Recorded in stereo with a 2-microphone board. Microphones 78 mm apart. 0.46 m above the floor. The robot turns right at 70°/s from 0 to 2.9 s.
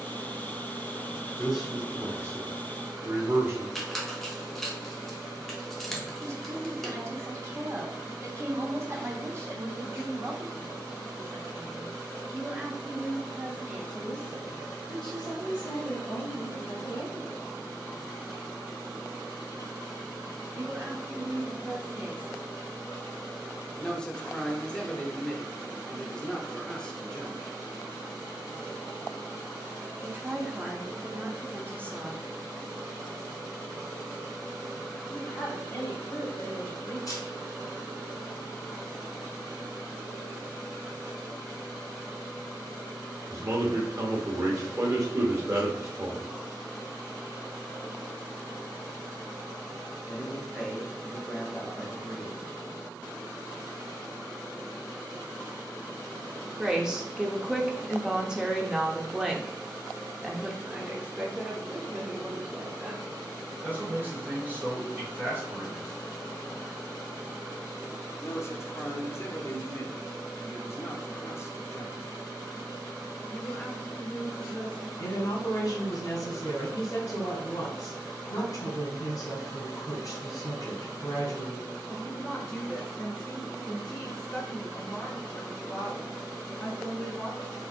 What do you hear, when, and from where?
1.4 s a man speaking: 175° left, 1.2 m; by 3.6 s 80° right, 1.2 m
3.8 s a squeak: 5° left (ahead or behind), 0.8 m
6.2 s a woman speaking: 35° right (ahead or behind), 1.2 m
12.3 s a woman speaking: 20° right (ahead or behind), 0.9 m
13.9 s a woman speaking: 65° left (ahead or behind), 2 m
20.5 s a woman speaking: 20° right (ahead or behind), 0.8 m
23.8 s a man speaking: 10° left (ahead or behind), 0.7 m
30.0 s a woman speaking: 25° right (ahead or behind), 0.8 m
35.1 s a woman speaking: 30° left (ahead or behind), 2 m
37.1 s a camera shutter: 45° left (ahead or behind), 1.6 m
43.3 s a man speaking: 40° right (ahead or behind), 1.3 m
50.1 s a man speaking: centre (ahead or behind), 1.5 m
56.6 s a woman speaking: 10° right (ahead or behind), 0.8 m
60.6 s a woman speaking: 15° right (ahead or behind), 1.1 m
63.6 s a man speaking: 25° right (ahead or behind), 2.0 m
68.2 s a man speaking: 35° left (ahead or behind), 0.9 m
73.3 s a woman speaking: 20° left (ahead or behind), 0.8 m
75.0 s a woman speaking: 50° left (ahead or behind), 1.9 m
81.9 s a woman speaking: 15° left (ahead or behind), 1.5 m